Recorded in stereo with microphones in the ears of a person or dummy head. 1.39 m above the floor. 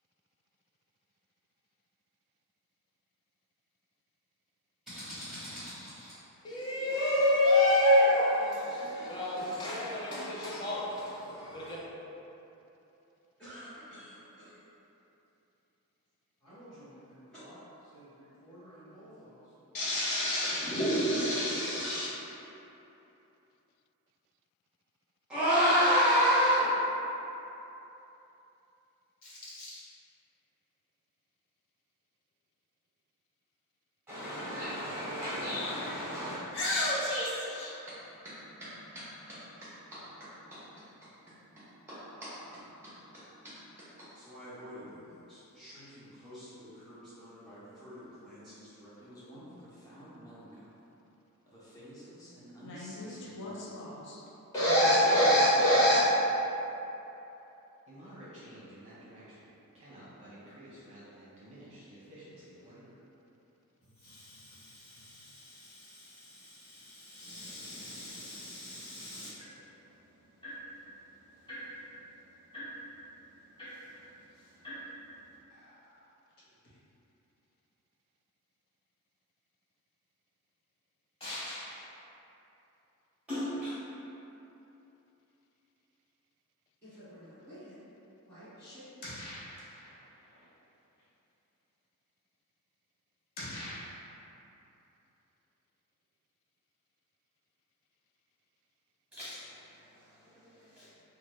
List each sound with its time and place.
4.9 s a drill: centre (ahead or behind), 1.6 m
6.5 s a shout: 25° left (ahead or behind), 0.6 m
13.4 s a cough: 5° left (ahead or behind), 0.9 m
16.4 s a man speaking: 25° left (ahead or behind), 1.7 m
19.8 s a toilet flushing: 40° left (ahead or behind), 0.9 m
25.3 s a scream: 5° right (ahead or behind), 1.0 m
29.2 s crumpling: 35° left (ahead or behind), 1.4 m
34.1 s a bird: 10° right (ahead or behind), 1.0 m
36.5 s a shout: 70° left (ahead or behind), 0.9 m
37.9 s a clap: 15° right (ahead or behind), 0.9 m
44.1 s a man speaking: 5° left (ahead or behind), 1.0 m
49.0 s a man speaking: 20° left (ahead or behind), 0.7 m
52.6 s a woman speaking: 65° left (ahead or behind), 0.6 m
54.5 s an alarm: 20° left (ahead or behind), 1.0 m
57.9 s a man speaking: 40° right (ahead or behind), 0.9 m
63.8 s a hiss: 45° left (ahead or behind), 1.3 m
69.4 s ticking: 25° left (ahead or behind), 0.7 m
75.5 s whispering: 50° left (ahead or behind), 0.8 m
81.2 s a gunshot: 30° left (ahead or behind), 0.9 m
83.3 s a splash: 10° right (ahead or behind), 1.6 m
86.8 s a woman speaking: 20° left (ahead or behind), 1.8 m
89.0 s a gunshot: 55° left (ahead or behind), 0.8 m
99.1 s dishes clattering: 5° right (ahead or behind), 1.1 m